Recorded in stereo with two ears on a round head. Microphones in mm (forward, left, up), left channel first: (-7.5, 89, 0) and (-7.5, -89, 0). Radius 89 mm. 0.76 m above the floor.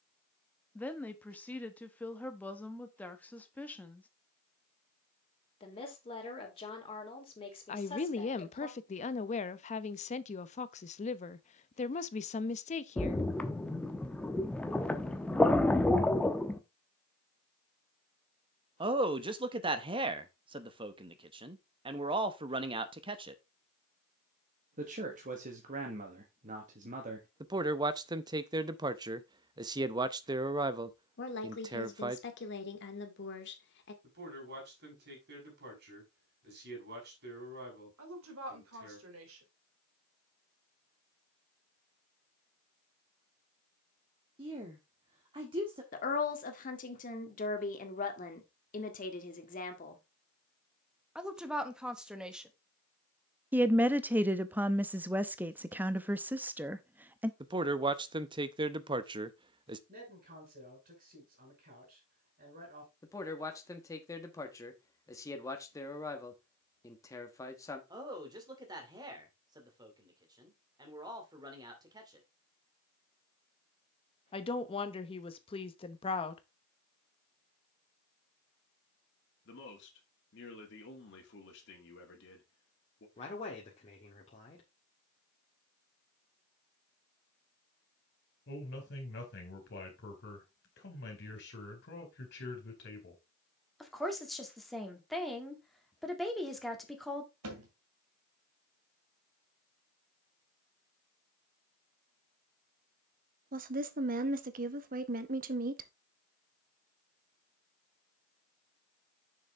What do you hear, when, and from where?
0.8 s a woman speaking: 10° left (ahead or behind), 1.1 m
5.6 s a woman speaking: 30° left (ahead or behind), 3 m
7.7 s a woman speaking: 35° left (ahead or behind), 0.6 m
13.0 s a splash: 5° left (ahead or behind), 0.8 m
18.8 s a man speaking: 25° right (ahead or behind), 0.9 m
24.8 s a man speaking: 40° right (ahead or behind), 1.4 m
27.4 s a man speaking: 20° right (ahead or behind), 0.5 m
31.2 s a woman speaking: 60° left (ahead or behind), 1.9 m
34.0 s a man speaking: 55° right (ahead or behind), 5 m
38.0 s a woman speaking: 75° right (ahead or behind), 3 m
44.4 s a woman speaking: 25° right (ahead or behind), 1.4 m
45.9 s a woman speaking: 40° left (ahead or behind), 1.7 m
51.1 s a woman speaking: 5° right (ahead or behind), 1.0 m
53.5 s a woman speaking: 10° right (ahead or behind), 0.5 m
57.4 s a man speaking: 25° right (ahead or behind), 0.6 m
59.9 s a man speaking: 40° right (ahead or behind), 5 m
63.0 s a man speaking: 15° left (ahead or behind), 1.2 m
67.9 s a man speaking: 20° right (ahead or behind), 2.5 m
74.3 s a woman speaking: 25° left (ahead or behind), 0.8 m
79.5 s a man speaking: 60° left (ahead or behind), 2 m
83.2 s a man speaking: 35° left (ahead or behind), 1.7 m
88.5 s a man speaking: 55° left (ahead or behind), 2.5 m
93.8 s a woman speaking: centre (ahead or behind), 2 m
97.4 s a thud: 75° right (ahead or behind), 2.5 m
103.5 s a woman speaking: 45° right (ahead or behind), 0.8 m